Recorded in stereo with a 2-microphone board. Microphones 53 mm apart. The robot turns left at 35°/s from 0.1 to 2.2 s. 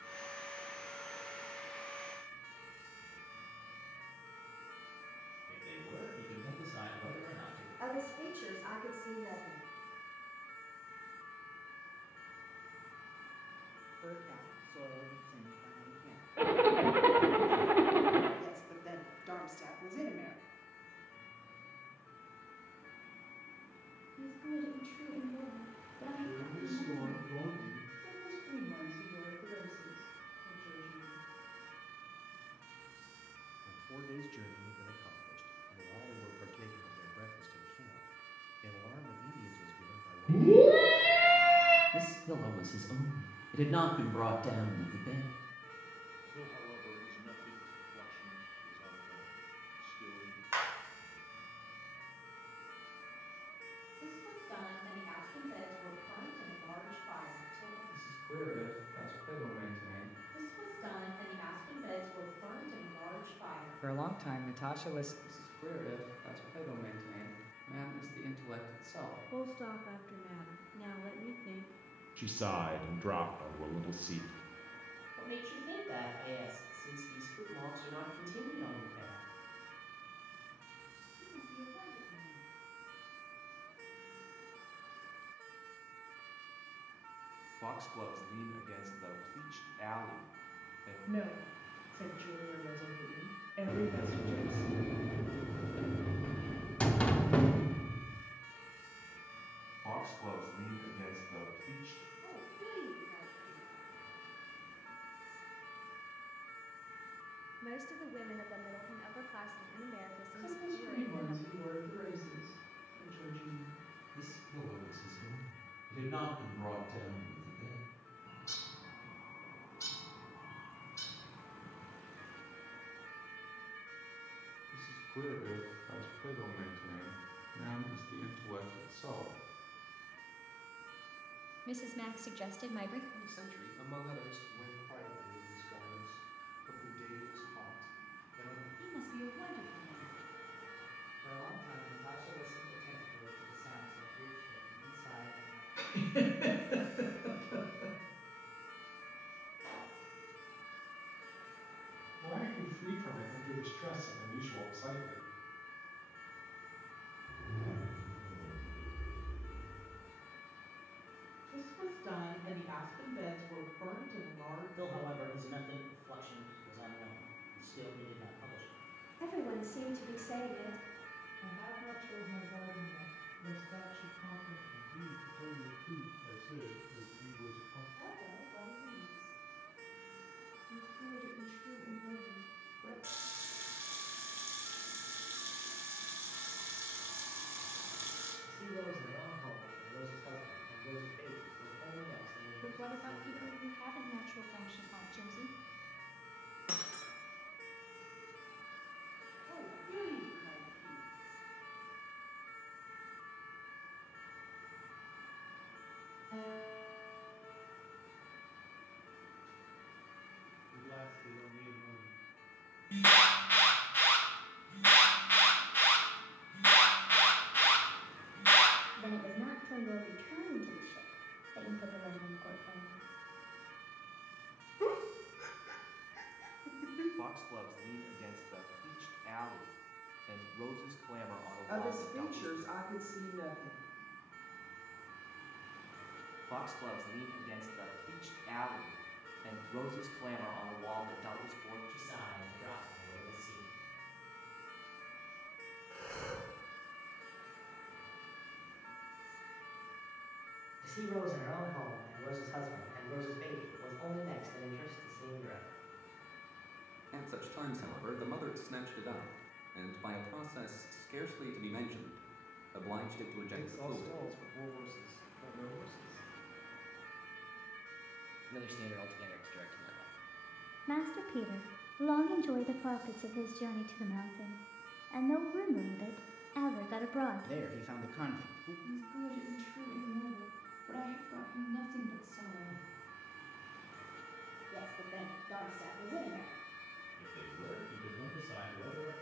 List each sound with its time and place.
5.5 s a man speaking: 70° right (ahead or behind), 2.5 m
7.8 s a woman speaking: 35° right (ahead or behind), 1.6 m
13.9 s a man speaking: 35° right (ahead or behind), 0.9 m
16.4 s a zipper: 45° right (ahead or behind), 0.6 m
18.4 s a woman speaking: 5° left (ahead or behind), 1.2 m
24.2 s a woman speaking: 25° left (ahead or behind), 1.3 m
26.2 s a man speaking: centre (ahead or behind), 2 m
28.0 s a woman speaking: 30° right (ahead or behind), 2.5 m
33.6 s a man speaking: 5° left (ahead or behind), 0.7 m
40.3 s a scream: 5° left (ahead or behind), 2.5 m
41.9 s a woman speaking: 25° left (ahead or behind), 0.8 m
46.3 s a man speaking: 15° left (ahead or behind), 0.8 m
50.5 s a clap: 50° right (ahead or behind), 1.9 m
54.0 s a woman speaking: 25° left (ahead or behind), 3.5 m
57.9 s a man speaking: 25° left (ahead or behind), 2.5 m
60.3 s a woman speaking: 60° right (ahead or behind), 3 m
63.8 s a man speaking: 15° left (ahead or behind), 0.5 m
65.2 s a man speaking: centre (ahead or behind), 1.5 m
69.3 s a woman speaking: 20° left (ahead or behind), 0.5 m
72.2 s a man speaking: 30° right (ahead or behind), 0.5 m
75.2 s a woman speaking: 60° right (ahead or behind), 1.8 m
81.2 s a woman speaking: 55° left (ahead or behind), 3 m
87.6 s a man speaking: centre (ahead or behind), 0.8 m
91.1 s a woman speaking: 35° right (ahead or behind), 1.3 m
93.7 s a sliding door: 25° left (ahead or behind), 0.6 m
99.8 s a man speaking: 35° left (ahead or behind), 3.5 m
102.2 s a woman speaking: 15° left (ahead or behind), 3 m
107.6 s a woman speaking: centre (ahead or behind), 0.7 m
110.3 s a woman speaking: 40° left (ahead or behind), 3.5 m
114.1 s a woman speaking: 40° left (ahead or behind), 3.5 m
118.3 s a bird: 75° left (ahead or behind), 1.5 m
124.7 s a man speaking: 25° left (ahead or behind), 1.4 m
131.7 s a woman speaking: 5° left (ahead or behind), 0.6 m
133.1 s a man speaking: 30° left (ahead or behind), 1.1 m
134.5 s a man speaking: 35° left (ahead or behind), 2.0 m
138.8 s a woman speaking: 25° right (ahead or behind), 1.1 m
141.2 s a man speaking: 50° right (ahead or behind), 2.5 m
145.8 s a giggle: 65° left (ahead or behind), 1.5 m
149.6 s a pop: 60° left (ahead or behind), 2.5 m
152.2 s a man speaking: 25° right (ahead or behind), 3 m
157.3 s a zipper: 45° left (ahead or behind), 3.5 m
161.5 s a woman speaking: 50° right (ahead or behind), 2.0 m
164.8 s a man speaking: 55° right (ahead or behind), 1.3 m
169.2 s a woman speaking: 55° left (ahead or behind), 1.5 m
171.4 s a woman speaking: 5° right (ahead or behind), 3.5 m
174.7 s a man speaking: 55° left (ahead or behind), 3 m
177.9 s a woman speaking: 25° left (ahead or behind), 2.5 m
180.7 s a woman speaking: 15° left (ahead or behind), 2 m
183.0 s a running tap: 55° right (ahead or behind), 1.0 m
188.4 s a man speaking: 20° left (ahead or behind), 3 m
192.6 s a woman speaking: 5° right (ahead or behind), 0.9 m
196.7 s breaking glass: 30° right (ahead or behind), 1.3 m
199.5 s a woman speaking: 30° right (ahead or behind), 2 m
206.3 s a guitar: 40° left (ahead or behind), 2 m
210.7 s a man speaking: 35° left (ahead or behind), 1.2 m
212.9 s an alarm: 45° left (ahead or behind), 0.9 m
219.0 s a woman speaking: 40° right (ahead or behind), 1.1 m
224.8 s a giggle: 65° left (ahead or behind), 0.7 m
227.2 s a man speaking: 20° right (ahead or behind), 0.9 m
231.7 s a woman speaking: 40° right (ahead or behind), 1.4 m
236.5 s a man speaking: 5° right (ahead or behind), 1.4 m
241.9 s a man speaking: 10° right (ahead or behind), 3.5 m
245.9 s breathing: 20° left (ahead or behind), 1.9 m
250.8 s a man speaking: 5° left (ahead or behind), 4 m
257.1 s a man speaking: 55° right (ahead or behind), 1.0 m
263.6 s a man speaking: 25° left (ahead or behind), 0.9 m
268.5 s a man speaking: 25° right (ahead or behind), 0.7 m
270.9 s a woman speaking: 25° left (ahead or behind), 0.5 m
277.4 s a man speaking: 5° left (ahead or behind), 0.8 m
278.8 s a woman speaking: 5° right (ahead or behind), 1.9 m
284.7 s a woman speaking: 30° right (ahead or behind), 1.1 m
287.2 s a man speaking: 50° left (ahead or behind), 3 m